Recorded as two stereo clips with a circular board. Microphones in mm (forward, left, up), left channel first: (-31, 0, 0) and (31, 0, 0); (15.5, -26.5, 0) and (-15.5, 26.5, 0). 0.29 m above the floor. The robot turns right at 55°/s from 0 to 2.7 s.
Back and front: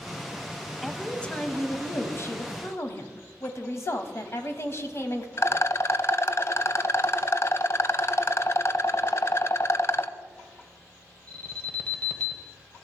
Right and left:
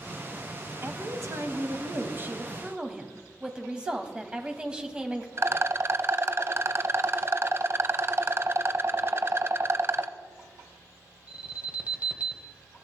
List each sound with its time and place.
0.8 s a woman speaking: 85° left, 1.9 m; by 5.3 s 170° right, 1.9 m
5.4 s a rattle: 155° left, 0.7 m
11.3 s an alarm: 145° left, 1.7 m